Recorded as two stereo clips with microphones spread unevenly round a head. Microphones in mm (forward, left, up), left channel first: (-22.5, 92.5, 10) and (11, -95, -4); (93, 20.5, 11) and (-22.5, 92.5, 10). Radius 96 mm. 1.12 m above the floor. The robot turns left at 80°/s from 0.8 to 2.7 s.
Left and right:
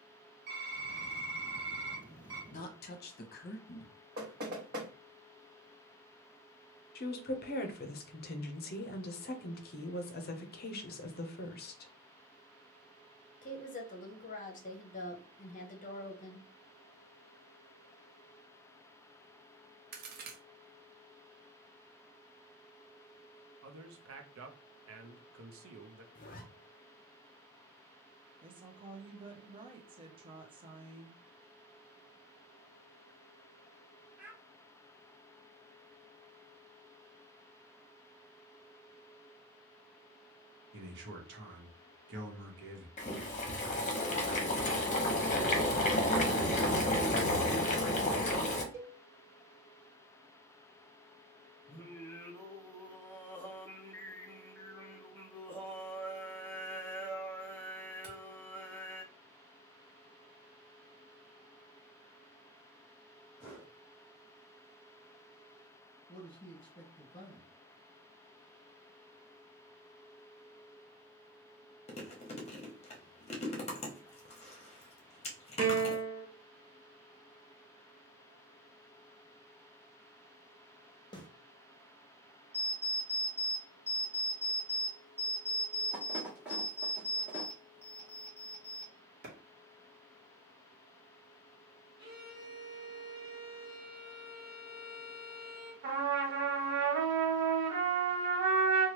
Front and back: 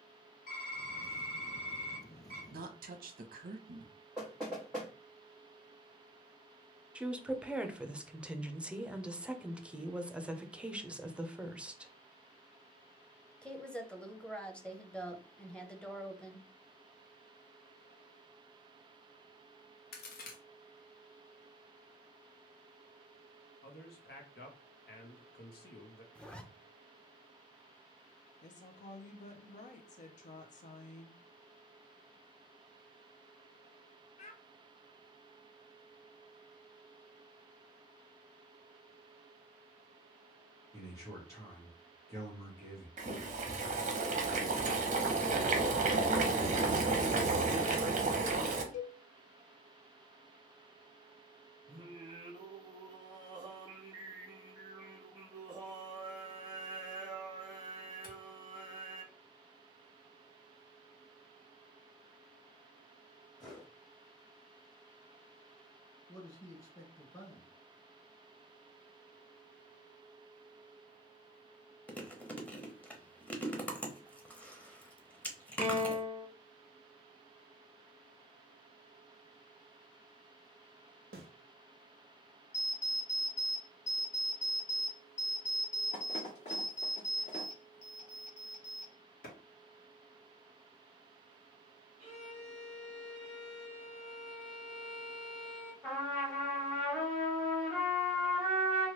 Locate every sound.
0.5 s typing on a keyboard: 30° right, 1.2 m; by 2.4 s 160° right, 1.2 m
2.5 s a woman speaking: 155° left, 0.7 m; by 3.9 s 140° left, 0.7 m
4.2 s knocking: 120° right, 1.1 m
7.0 s a woman speaking: 65° left, 0.6 m
13.4 s a woman speaking: 50° left, 0.8 m
19.9 s a crack: 40° right, 0.7 m
23.6 s a man speaking: 60° right, 0.6 m
26.1 s a zipper: 50° left, 0.5 m
28.4 s a woman speaking: 25° right, 0.7 m
34.2 s a child speaking: 5° left, 0.9 m
40.7 s a man speaking: 105° right, 1.1 m
43.0 s boiling: 140° left, 0.8 m
48.7 s a cowbell: 5° right, 0.6 m
51.7 s singing: straight behind, 0.7 m
58.0 s a camera shutter: 20° right, 1.2 m
63.4 s a whoosh: 25° left, 1.4 m
66.1 s a man speaking: 35° left, 1.6 m
71.9 s chewing: 45° left, 0.8 m
75.6 s a piano: 155° right, 0.7 m
81.1 s a snare drum: 165° left, 0.8 m
82.5 s an alarm clock: straight ahead, 1.2 m
89.2 s a clap: 40° right, 1.1 m
92.0 s a violin: 145° right, 1.3 m
95.8 s a trumpet: 125° right, 1.8 m